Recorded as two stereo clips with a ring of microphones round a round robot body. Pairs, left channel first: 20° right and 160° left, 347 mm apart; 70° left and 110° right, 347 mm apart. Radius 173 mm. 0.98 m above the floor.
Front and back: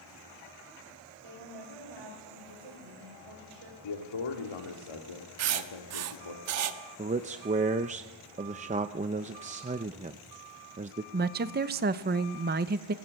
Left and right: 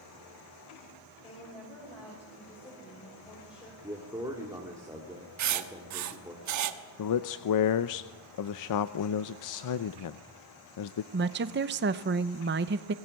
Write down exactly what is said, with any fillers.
The authorities on this subject. The lit squares of the shop windows excited him. As the Much of their suffering might have been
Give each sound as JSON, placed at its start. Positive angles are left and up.
{"t": 1.2, "sound": "a woman speaking", "azimuth_deg": 140, "distance_m": 5.5}
{"t": 3.8, "sound": "a man speaking", "azimuth_deg": -30, "distance_m": 2.0}
{"t": 5.4, "sound": "writing", "azimuth_deg": -155, "distance_m": 1.2}
{"t": 7.0, "sound": "a man speaking", "azimuth_deg": 90, "distance_m": 0.6}
{"t": 11.1, "sound": "a woman speaking", "azimuth_deg": -155, "distance_m": 0.6}